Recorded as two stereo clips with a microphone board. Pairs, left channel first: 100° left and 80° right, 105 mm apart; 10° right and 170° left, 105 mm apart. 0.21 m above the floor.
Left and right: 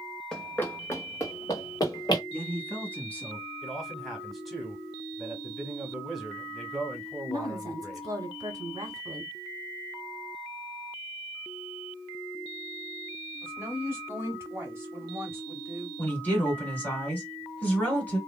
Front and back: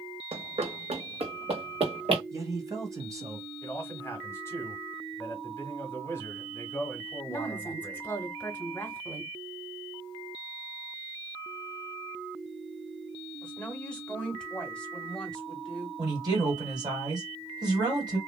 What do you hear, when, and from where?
0.3 s running footsteps: straight behind, 0.6 m; by 2.2 s 145° left, 1.4 m
2.3 s a man speaking: 160° left, 1.2 m
3.6 s a man speaking: 15° left, 1.3 m
7.3 s a woman speaking: 75° right, 1.2 m
13.4 s a woman speaking: 80° right, 1.2 m
16.0 s a woman speaking: 165° left, 1.9 m